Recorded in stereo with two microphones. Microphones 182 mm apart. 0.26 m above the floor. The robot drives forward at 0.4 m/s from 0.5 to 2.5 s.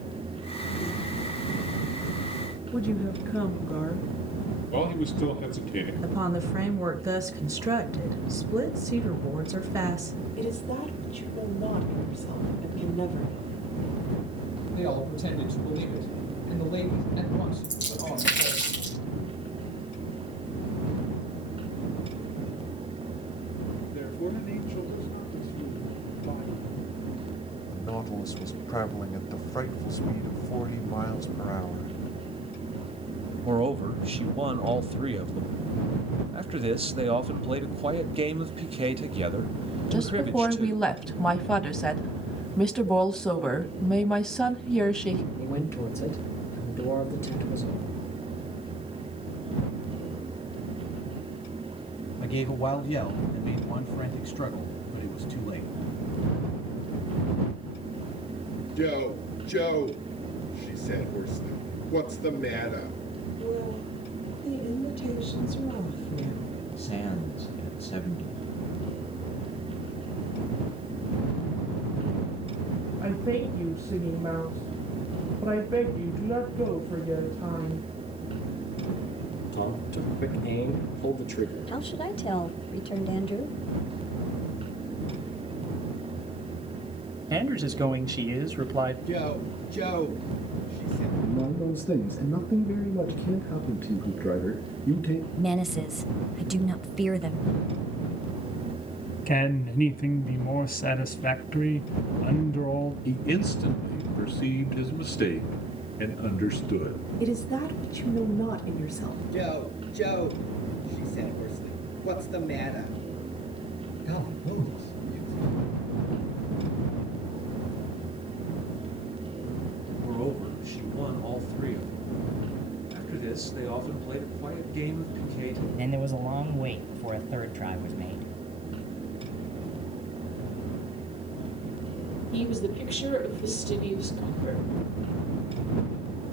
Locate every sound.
2.7 s a woman speaking: 10° left (ahead or behind), 3.5 m
4.7 s a man speaking: 50° left (ahead or behind), 4.5 m
6.0 s a woman speaking: 15° right (ahead or behind), 3 m
10.4 s a woman speaking: 40° left (ahead or behind), 7.5 m
14.8 s a man speaking: 25° left (ahead or behind), 9 m
17.6 s a splash: 85° left, 4 m
23.9 s a man speaking: 60° left (ahead or behind), 3.5 m
27.7 s a man speaking: 20° left (ahead or behind), 1.2 m
33.4 s a man speaking: 30° right (ahead or behind), 1.0 m
39.9 s a woman speaking: 5° left (ahead or behind), 1.9 m
45.3 s a man speaking: 15° left (ahead or behind), 5.5 m
52.2 s a man speaking: 30° left (ahead or behind), 1.5 m
58.8 s a man speaking: 75° left (ahead or behind), 4.5 m
63.4 s a woman speaking: 30° left (ahead or behind), 8 m
66.8 s a man speaking: 35° left (ahead or behind), 1.7 m
73.0 s a woman speaking: 15° right (ahead or behind), 3.5 m
79.5 s a man speaking: 80° left, 5 m
81.7 s a woman speaking: 30° left (ahead or behind), 1.5 m
87.3 s a man speaking: 20° right (ahead or behind), 1.6 m
89.1 s a man speaking: 55° left (ahead or behind), 2.5 m
91.2 s a man speaking: 10° left (ahead or behind), 3.5 m
95.4 s a woman speaking: centre (ahead or behind), 1.0 m
99.3 s a woman speaking: 50° left (ahead or behind), 1.5 m
103.0 s a man speaking: 60° left (ahead or behind), 3 m
107.2 s a woman speaking: 20° left (ahead or behind), 4.5 m
109.3 s a man speaking: 75° left (ahead or behind), 5 m
114.0 s a man speaking: 70° left (ahead or behind), 5.5 m
120.0 s a man speaking: 20° right (ahead or behind), 4 m
125.8 s a man speaking: 40° right (ahead or behind), 1.6 m
132.3 s a woman speaking: 35° left (ahead or behind), 6.5 m